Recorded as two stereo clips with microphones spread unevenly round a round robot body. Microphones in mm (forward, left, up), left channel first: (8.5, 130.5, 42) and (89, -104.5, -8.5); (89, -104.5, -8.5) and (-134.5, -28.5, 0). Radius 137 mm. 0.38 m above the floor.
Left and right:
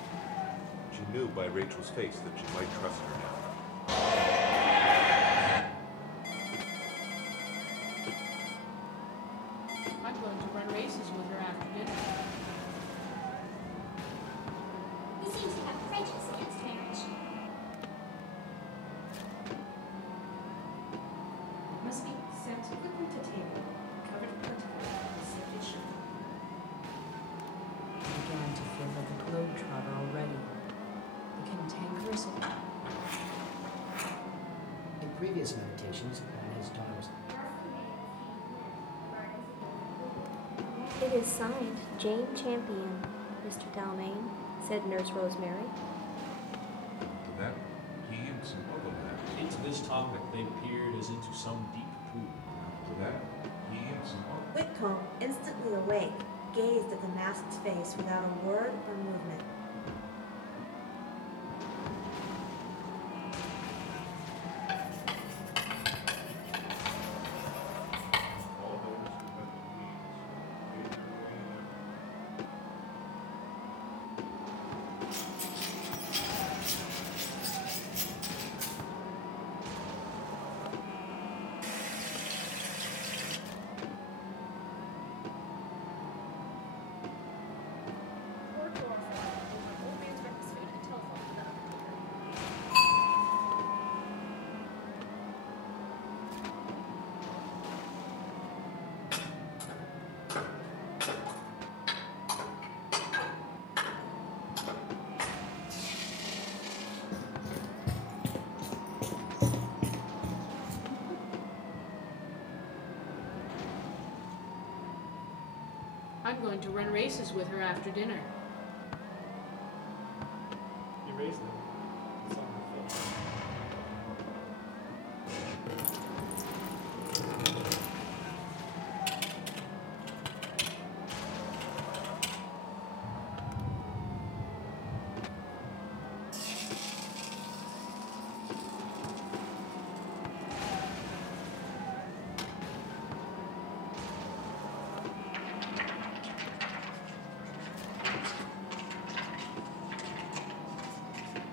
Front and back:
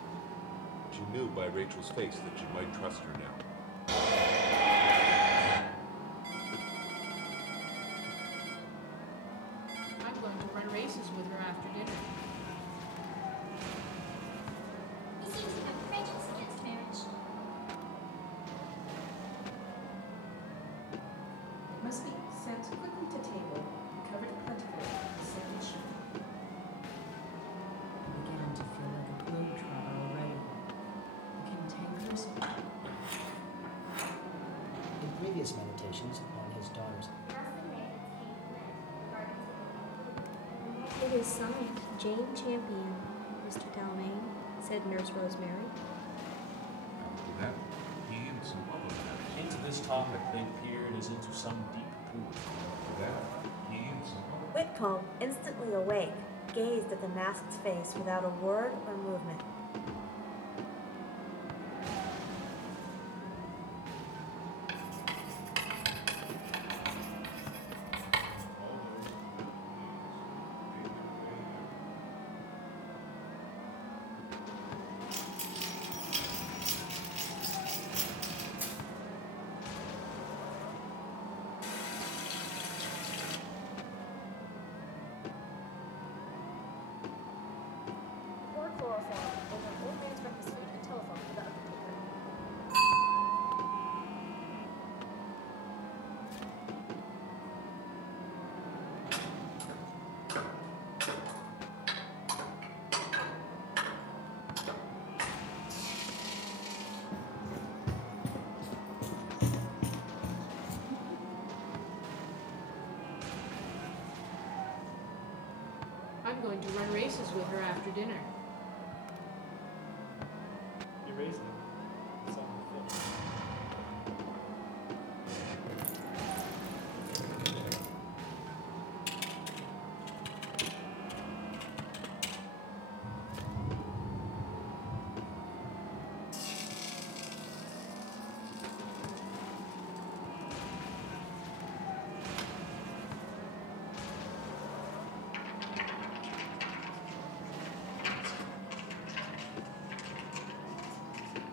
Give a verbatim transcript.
She knew by Rachel's face that she might trust her now. I'm going to run races with her after dinner. You seem to have prejudice against marriage. Must be sent quickly to table, covered plentifully with sacred sugar. I began to feel like a globetrotter already. The cantankerous. In previous meditations on his daughters. It is signed Jane Champion, Mister Dalmain, said Nurse Rosemary. To that, he and some other matters. Into this topic, they peered as into some deep pool. To that, he and some other. Whitcomb, instantly awake, gazed at the masked's face without a word or movement. I'm going to run races with her after dinner. You race them? It's on the field.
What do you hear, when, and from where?
0.9 s a man speaking: 155° right, 0.9 m
3.9 s a shout: 160° right, 3 m
6.2 s a ringtone: 170° left, 6.5 m
10.0 s a woman speaking: straight behind, 1.6 m
15.2 s a woman speaking: 165° right, 3 m
21.7 s a woman speaking: 95° right, 6.5 m
28.0 s a woman speaking: 15° left, 2.5 m
32.4 s scissors: 130° right, 8 m
35.0 s a man speaking: 75° right, 1.8 m
37.2 s a woman speaking: 110° right, 7.5 m
41.0 s a woman speaking: 5° right, 1.0 m
47.0 s a man speaking: 165° left, 2 m
49.4 s a man speaking: 125° right, 2 m
52.6 s a man speaking: 145° right, 8 m
54.5 s a woman speaking: 100° right, 1.3 m
59.8 s a whoosh: 175° right, 7.5 m
64.7 s writing: 175° right, 2.5 m
68.6 s a man speaking: 155° right, 6.5 m
75.1 s keys jangling: 135° right, 5 m
78.6 s crushing: 115° right, 5 m
81.6 s a running tap: 25° right, 1.3 m
88.4 s a woman speaking: 90° right, 1.1 m
92.7 s a bell: 175° right, 6.5 m
99.1 s chopping: 175° right, 5.5 m
105.7 s frying: 95° right, 7.5 m
107.1 s running footsteps: 65° left, 1.4 m; by 110.8 s 40° right, 0.9 m
110.9 s laughter: 165° left, 4.5 m
116.2 s a woman speaking: 140° left, 1.0 m
121.0 s a man speaking: 45° right, 2 m
122.9 s an explosion: 170° left, 1.7 m
125.7 s dripping: 120° left, 1.0 m
129.1 s typing on a keyboard: 10° right, 3.5 m
133.0 s a bird: 150° right, 8 m
136.3 s frying: 50° right, 2.5 m
142.4 s tapping: 175° left, 3.5 m
145.3 s a rattle: 40° right, 3 m